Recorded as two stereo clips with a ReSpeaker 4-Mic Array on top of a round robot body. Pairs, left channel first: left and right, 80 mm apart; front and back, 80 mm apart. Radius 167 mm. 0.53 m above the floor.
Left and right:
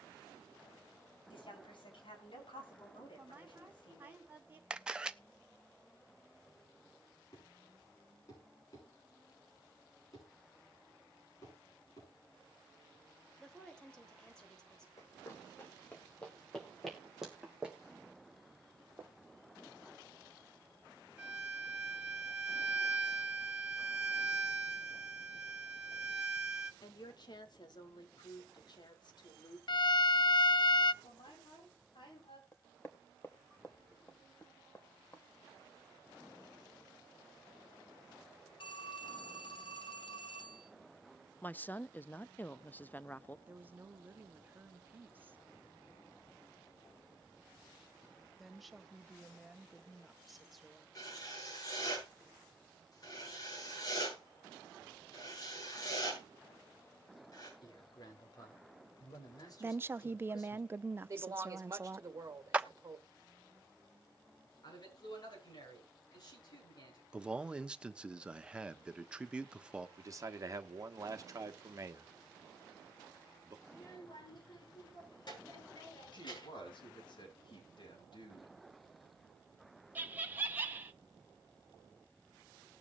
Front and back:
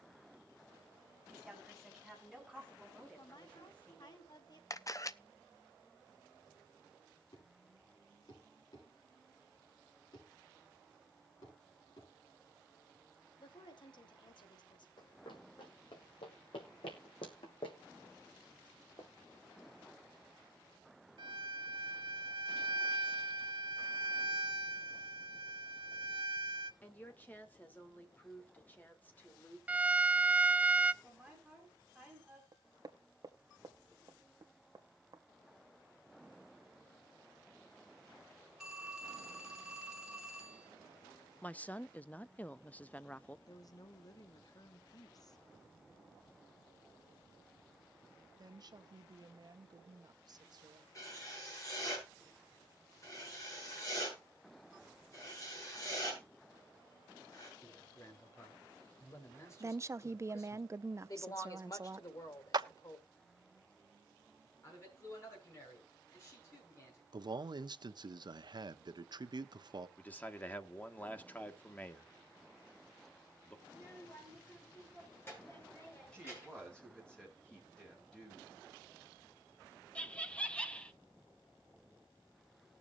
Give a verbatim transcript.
These young persons have no possible motive for my house. I am of the... Before attempting to answer these questions... And your chance has only proved the chance to move. For my house, I am of... My son is not ill, Missus Van Raffel. There was no living with her in peace. Then shall he be a man good enough, Sixera. Then shall he be a man good enough, they said Sir Lancelot. To the world as the Pope. Out of it flew another canary, and she too began to... Of all instances I have that attribute the fault, we decided to have one last try for mayor. But no one because we got the mayor. Gee, it was who had said keep him, do...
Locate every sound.
1.3 s a woman speaking: 95° left, 5 m; by 4.2 s 70° left, 6.5 m
3.2 s a woman speaking: 25° right, 2.5 m
4.7 s a camera shutter: 15° right, 0.9 m
7.3 s a thud: 40° left, 8.5 m
13.4 s a woman speaking: 10° left, 3.5 m
15.0 s running footsteps: 35° left, 2 m; by 19.1 s 30° right, 3 m
21.2 s a violin: 165° right, 1.8 m
26.8 s a woman speaking: 65° left, 2.5 m
29.7 s a violin: 105° left, 0.6 m
31.0 s a woman speaking: 90° left, 5 m
32.5 s knocking: 145° left, 2 m
38.6 s a phone ringing: 90° left, 5 m
41.4 s a woman speaking: 50° left, 0.6 m
43.5 s a woman speaking: 25° right, 1.4 m
48.4 s a woman speaking: straight behind, 1.7 m
51.0 s writing: 50° left, 7.5 m
57.6 s a man speaking: 55° left, 4 m
59.6 s a woman speaking: 145° right, 0.8 m
61.1 s a woman speaking: 40° right, 2.5 m
62.5 s a clap: 165° right, 1.1 m
64.6 s a man speaking: 55° left, 8 m
67.1 s a man speaking: 165° right, 1.2 m
70.0 s a man speaking: 60° right, 1.7 m
73.7 s a child speaking: 60° left, 8.5 m
76.1 s a woman speaking: 80° left, 4.5 m
80.0 s laughter: 55° right, 1.0 m